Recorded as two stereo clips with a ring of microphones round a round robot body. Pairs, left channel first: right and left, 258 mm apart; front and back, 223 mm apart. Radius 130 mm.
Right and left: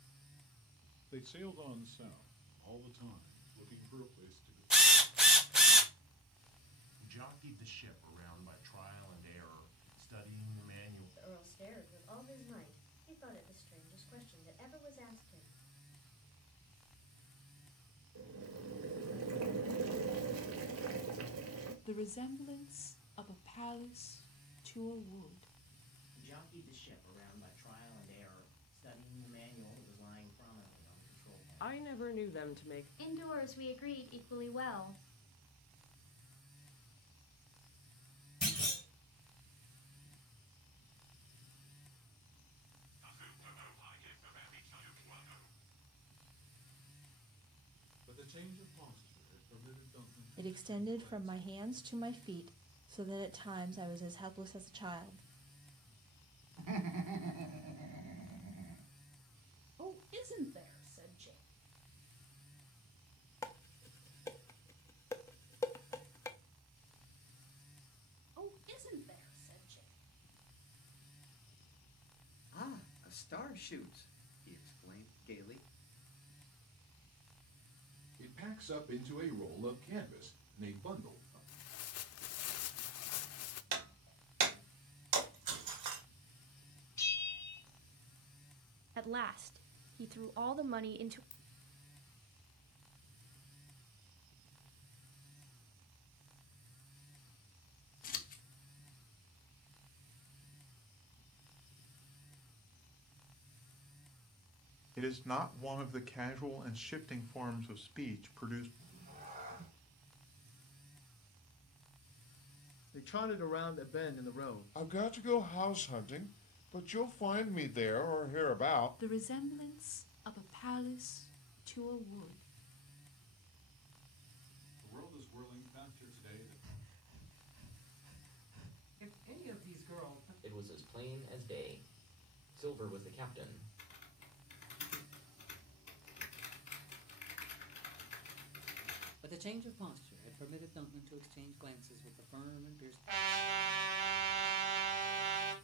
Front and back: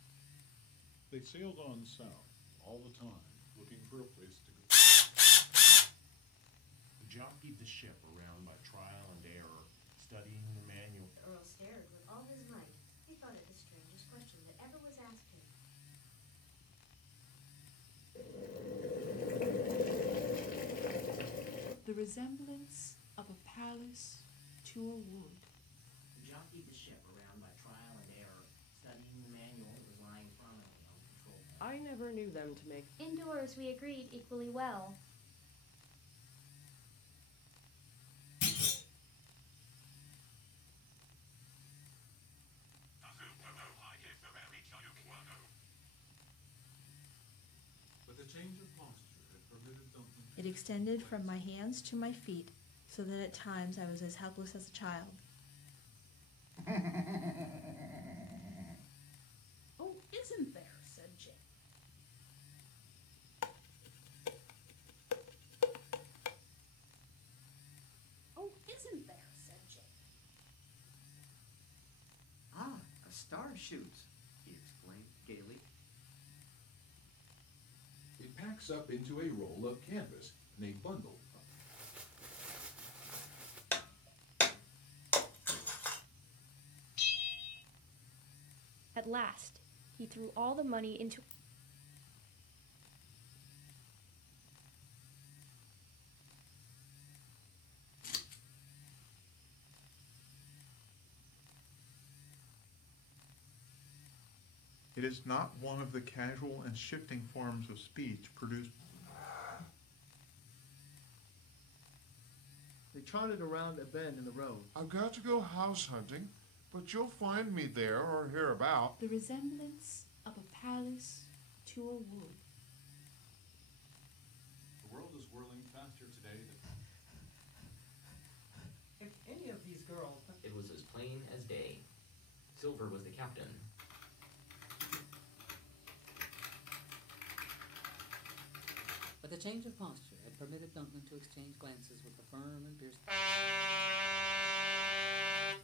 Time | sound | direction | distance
1.1 | a man speaking | 20° right | 1.0 m
4.7 | a drill | 5° left | 0.9 m
7.0 | a man speaking | 125° left | 1.8 m
11.2 | a woman speaking | 5° right | 3.5 m
18.1 | boiling | 55° left | 1.4 m
21.9 | a woman speaking | 35° right | 0.9 m
26.1 | a man speaking | 35° right | 2.0 m
31.6 | a woman speaking | 50° right | 0.6 m
33.0 | a woman speaking | 90° right | 1.4 m
38.4 | a clunk | 5° right | 4 m
43.0 | whispering | 90° left | 2 m
48.1 | a man speaking | 20° left | 3 m
50.4 | a woman speaking | 20° left | 0.9 m
56.6 | laughter | 100° left | 2.5 m
59.8 | a woman speaking | 25° left | 0.8 m
63.4 | dishes clattering | 10° right | 0.6 m
68.4 | a woman speaking | 100° left | 1.9 m
72.5 | a man speaking | 35° right | 1.3 m
78.2 | a man speaking | 40° left | 2.5 m
81.5 | tearing paper | 95° right | 0.6 m
83.7 | breaking glass | 80° left | 2 m
87.0 | a bell | 10° right | 1.3 m
89.0 | a woman speaking | 130° left | 0.5 m
91.3 | a ringtone | 35° right | 2 m
98.0 | scissors | 40° right | 1.0 m
105.0 | a man speaking | straight ahead | 1.1 m
108.8 | a cat meowing | 30° left | 1.7 m
112.9 | a man speaking | 45° right | 0.8 m
114.8 | a man speaking | 150° right | 0.7 m
119.0 | a woman speaking | 55° right | 0.8 m
124.8 | a man speaking | 90° left | 3 m
126.6 | breathing | 75° left | 2.5 m
129.0 | a man speaking | 60° left | 4 m
130.4 | a man speaking | 15° left | 3.5 m
133.8 | typing on a keyboard | 25° right | 2.0 m
139.2 | a man speaking | 130° left | 0.9 m
143.1 | a trumpet | 95° left | 3 m